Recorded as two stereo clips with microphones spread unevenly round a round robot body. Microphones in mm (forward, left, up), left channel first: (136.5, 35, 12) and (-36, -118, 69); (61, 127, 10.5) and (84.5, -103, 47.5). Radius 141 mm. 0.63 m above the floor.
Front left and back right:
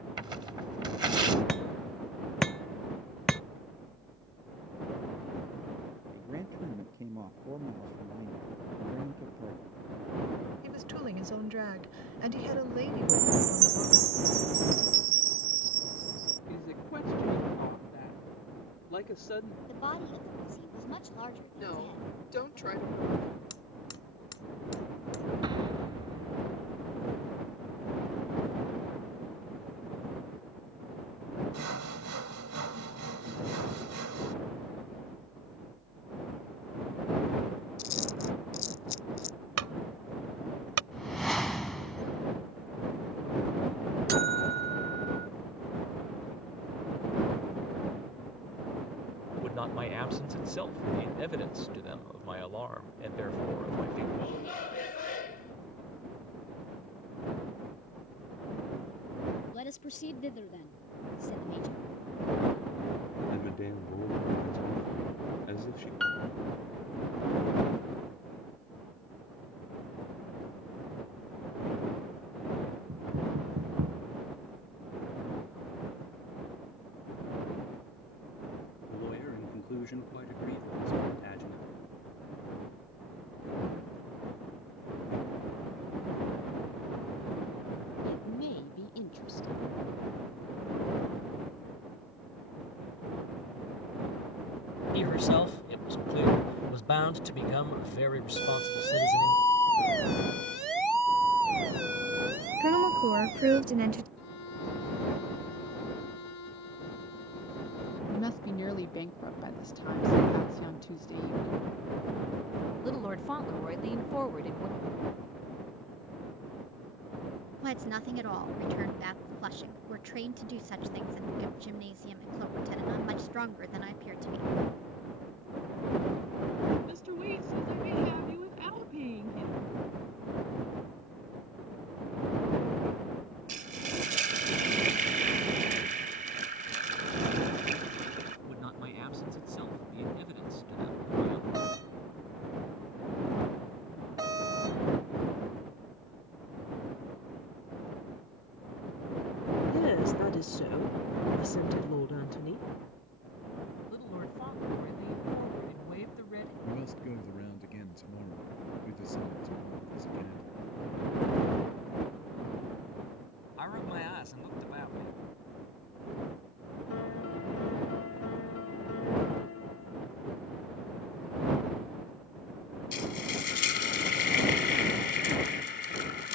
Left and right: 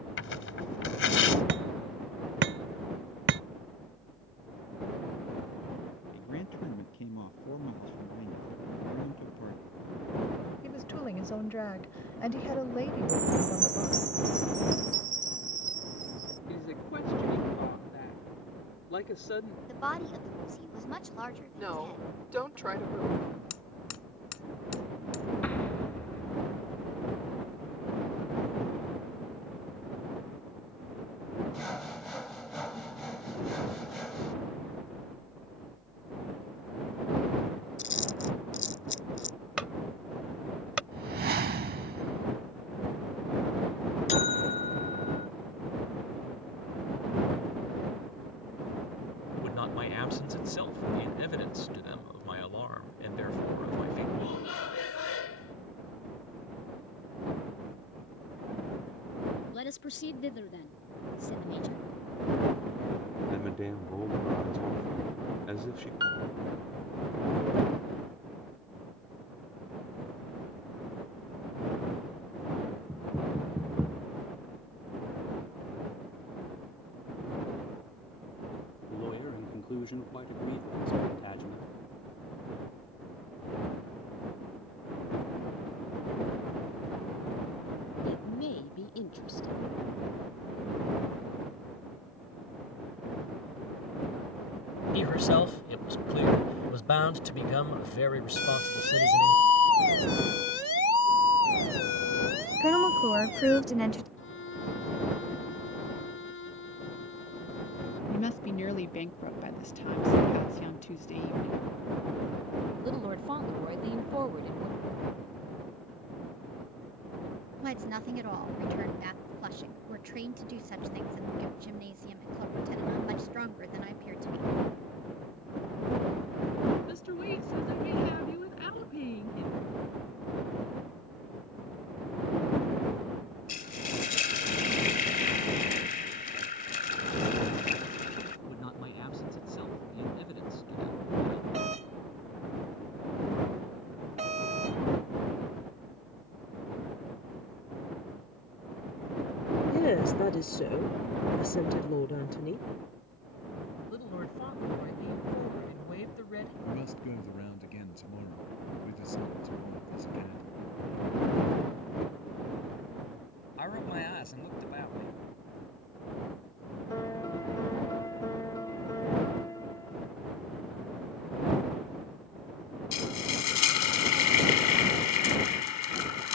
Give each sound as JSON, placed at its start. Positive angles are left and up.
{"t": 0.2, "sound": "tearing paper", "azimuth_deg": 145}
{"t": 1.5, "sound": "hammering", "azimuth_deg": -55}
{"t": 6.1, "sound": "a man speaking", "azimuth_deg": 145}
{"t": 10.6, "sound": "a woman speaking", "azimuth_deg": 180}
{"t": 13.1, "sound": "a chime", "azimuth_deg": -160}
{"t": 16.5, "sound": "a woman speaking", "azimuth_deg": 75}
{"t": 19.7, "sound": "a woman speaking", "azimuth_deg": 20}
{"t": 21.6, "sound": "a woman speaking", "azimuth_deg": 5}
{"t": 23.5, "sound": "hammering", "azimuth_deg": 120}
{"t": 25.4, "sound": "an explosion", "azimuth_deg": 140}
{"t": 31.5, "sound": "sawing", "azimuth_deg": -175}
{"t": 37.8, "sound": "chewing", "azimuth_deg": 60}
{"t": 39.6, "sound": "a clunk", "azimuth_deg": -175}
{"t": 40.9, "sound": "a whoosh", "azimuth_deg": -60}
{"t": 44.1, "sound": "a buzzer", "azimuth_deg": 165}
{"t": 49.4, "sound": "a man speaking", "azimuth_deg": 130}
{"t": 54.2, "sound": "a shout", "azimuth_deg": 90}
{"t": 59.5, "sound": "a woman speaking", "azimuth_deg": 85}
{"t": 63.3, "sound": "a man speaking", "azimuth_deg": 10}
{"t": 66.0, "sound": "a piano", "azimuth_deg": -10}
{"t": 72.9, "sound": "knocking", "azimuth_deg": -170}
{"t": 78.9, "sound": "a man speaking", "azimuth_deg": 35}
{"t": 88.0, "sound": "a woman speaking", "azimuth_deg": 70}
{"t": 94.9, "sound": "a man speaking", "azimuth_deg": 80}
{"t": 98.4, "sound": "a siren", "azimuth_deg": 110}
{"t": 102.6, "sound": "a woman speaking", "azimuth_deg": 170}
{"t": 104.2, "sound": "a violin", "azimuth_deg": 60}
{"t": 108.1, "sound": "a woman speaking", "azimuth_deg": 80}
{"t": 112.8, "sound": "a woman speaking", "azimuth_deg": -20}
{"t": 117.6, "sound": "a woman speaking", "azimuth_deg": -125}
{"t": 126.9, "sound": "a woman speaking", "azimuth_deg": 155}
{"t": 133.5, "sound": "frying", "azimuth_deg": 160}
{"t": 138.5, "sound": "a man speaking", "azimuth_deg": 170}
{"t": 141.5, "sound": "a doorbell", "azimuth_deg": -50}
{"t": 149.7, "sound": "a woman speaking", "azimuth_deg": 50}
{"t": 153.9, "sound": "a woman speaking", "azimuth_deg": 75}
{"t": 156.6, "sound": "a man speaking", "azimuth_deg": 100}
{"t": 163.6, "sound": "a man speaking", "azimuth_deg": 45}
{"t": 166.9, "sound": "a piano", "azimuth_deg": 20}
{"t": 172.9, "sound": "frying", "azimuth_deg": 100}